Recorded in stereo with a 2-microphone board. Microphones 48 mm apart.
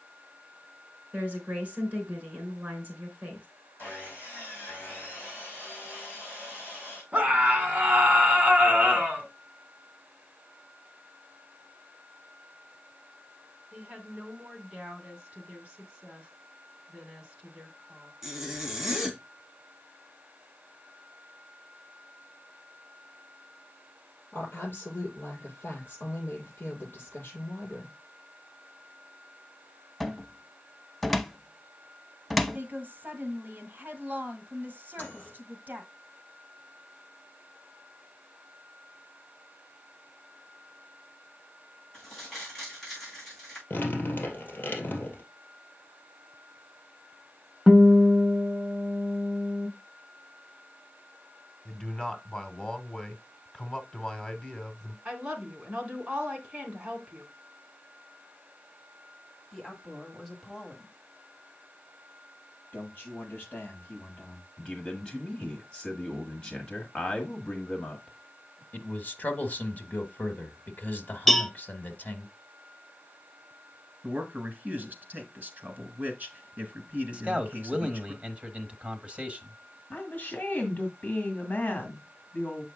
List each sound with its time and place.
1.1 s a woman speaking: 35° right (ahead or behind), 3.5 m
3.8 s sawing: 40° left (ahead or behind), 4.5 m
7.1 s a scream: 30° right (ahead or behind), 2 m
13.7 s a woman speaking: 25° right (ahead or behind), 2 m
18.2 s a zipper: 10° right (ahead or behind), 1.6 m
24.3 s a woman speaking: 45° left (ahead or behind), 6.5 m
30.0 s a cupboard door: centre (ahead or behind), 0.6 m
32.5 s a woman speaking: 40° right (ahead or behind), 2.0 m
35.0 s a microwave: 30° left (ahead or behind), 6 m
41.9 s crumpling: 10° left (ahead or behind), 5 m
43.7 s dripping: 45° left (ahead or behind), 2 m
47.7 s a guitar: 5° right (ahead or behind), 1.1 m
51.6 s a man speaking: 25° left (ahead or behind), 1.2 m
55.0 s a woman speaking: 20° right (ahead or behind), 2.5 m
59.5 s a woman speaking: centre (ahead or behind), 1.5 m
62.7 s a man speaking: 30° left (ahead or behind), 6.5 m
64.6 s a man speaking: 15° left (ahead or behind), 1.4 m
68.7 s a man speaking: 40° left (ahead or behind), 1.3 m
71.3 s a cowbell: 5° left (ahead or behind), 0.9 m
74.0 s a man speaking: 40° right (ahead or behind), 1.7 m
77.1 s a man speaking: 25° right (ahead or behind), 1.1 m
79.9 s a woman speaking: 35° left (ahead or behind), 1.9 m